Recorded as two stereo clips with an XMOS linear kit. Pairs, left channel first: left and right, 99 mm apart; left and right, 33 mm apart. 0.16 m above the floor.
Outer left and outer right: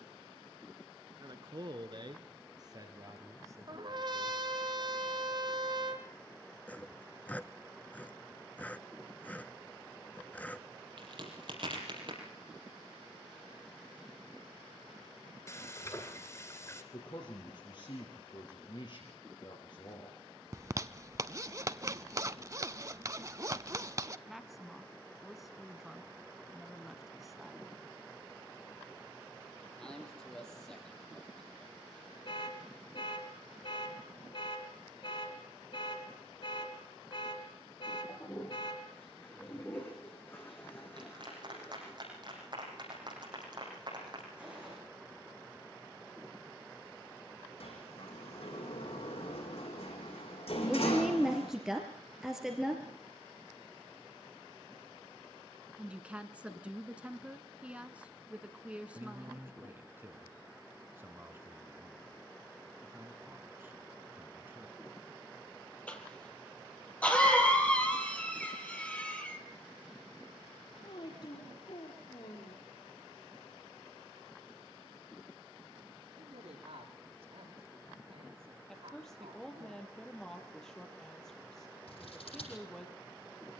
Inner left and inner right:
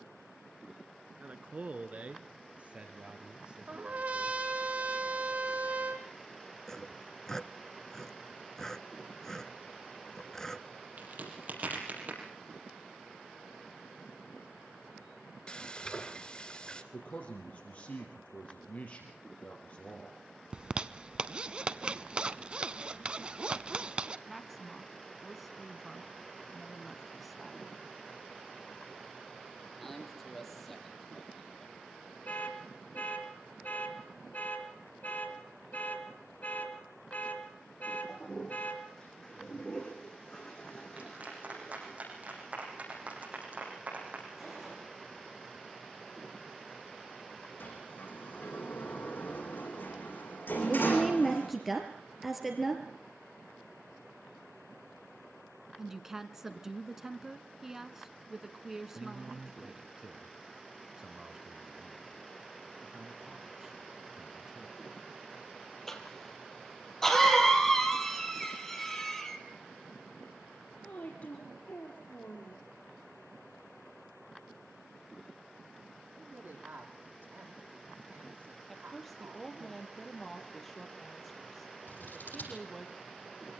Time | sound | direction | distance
1.2 | a man speaking | 40° right (ahead or behind) | 1.7 m
3.7 | a trumpet | 50° right (ahead or behind) | 2 m
6.7 | sawing | 15° left (ahead or behind) | 0.6 m
11.0 | a crack | 55° right (ahead or behind) | 5.5 m
15.5 | frying | 30° left (ahead or behind) | 2 m
16.9 | a man speaking | 50° left (ahead or behind) | 3.5 m
20.5 | a zipper | 30° right (ahead or behind) | 0.6 m
24.3 | a woman speaking | centre (ahead or behind) | 1.0 m
29.8 | a man speaking | 10° left (ahead or behind) | 5 m
32.2 | an alarm | 60° left (ahead or behind) | 4 m
38.1 | a toilet flushing | 25° left (ahead or behind) | 6.5 m
41.0 | a clap | 50° right (ahead or behind) | 7.5 m
44.4 | a gunshot | 10° right (ahead or behind) | 10 m
47.6 | a sliding door | 80° left | 6 m
50.7 | a woman speaking | 5° right (ahead or behind) | 3 m
55.8 | a woman speaking | 10° right (ahead or behind) | 1.6 m
59.0 | a man speaking | 20° right (ahead or behind) | 2 m
65.9 | a cough | 15° left (ahead or behind) | 4 m
70.8 | a woman speaking | 65° left (ahead or behind) | 4 m
76.2 | a woman speaking | 80° right | 7 m
78.7 | a woman speaking | 5° left (ahead or behind) | 3.5 m
81.9 | scissors | 75° left (ahead or behind) | 7 m